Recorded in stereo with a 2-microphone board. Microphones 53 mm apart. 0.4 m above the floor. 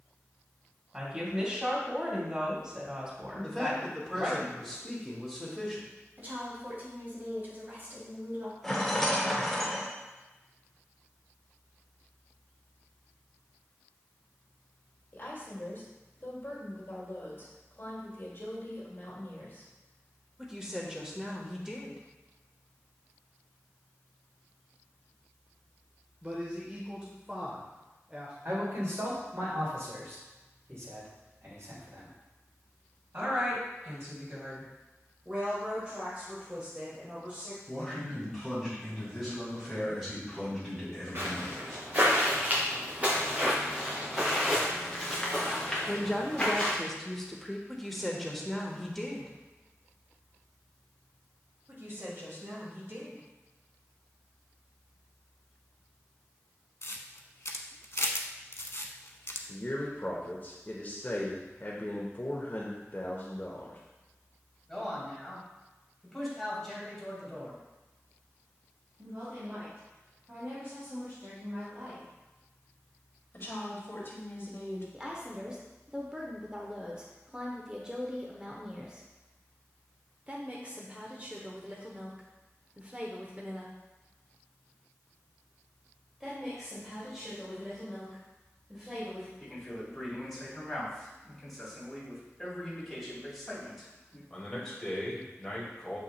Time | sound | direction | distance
0.9 | a woman speaking | 15° right (ahead or behind) | 2.5 m
3.4 | a man speaking | 5° right (ahead or behind) | 1.2 m
6.2 | a woman speaking | 40° right (ahead or behind) | 2.5 m
8.6 | a rattle | 5° left (ahead or behind) | 1.1 m
15.1 | a woman speaking | 50° left (ahead or behind) | 1.8 m
20.4 | a woman speaking | 10° right (ahead or behind) | 1.2 m
26.2 | a man speaking | 20° right (ahead or behind) | 1.1 m
28.4 | a man speaking | 60° right (ahead or behind) | 2.5 m
33.1 | a woman speaking | 50° right (ahead or behind) | 2.5 m
35.2 | a woman speaking | 25° right (ahead or behind) | 1.4 m
37.7 | a man speaking | 10° right (ahead or behind) | 3 m
41.1 | footsteps | 50° right (ahead or behind) | 3 m
45.9 | a woman speaking | 10° left (ahead or behind) | 0.8 m
47.7 | a woman speaking | 5° left (ahead or behind) | 1.1 m
51.7 | a woman speaking | 50° right (ahead or behind) | 2.0 m
56.8 | a camera shutter | 60° left (ahead or behind) | 0.7 m
59.5 | a man speaking | 35° left (ahead or behind) | 0.9 m
64.7 | a man speaking | 5° left (ahead or behind) | 2.5 m
69.0 | a woman speaking | 40° right (ahead or behind) | 2.5 m
73.3 | a woman speaking | 50° left (ahead or behind) | 2.0 m
74.9 | a woman speaking | 15° right (ahead or behind) | 0.8 m
80.3 | a woman speaking | 25° right (ahead or behind) | 0.9 m
86.2 | a woman speaking | 5° right (ahead or behind) | 1.9 m
89.4 | a man speaking | centre (ahead or behind) | 3 m
94.3 | a man speaking | 10° left (ahead or behind) | 1.9 m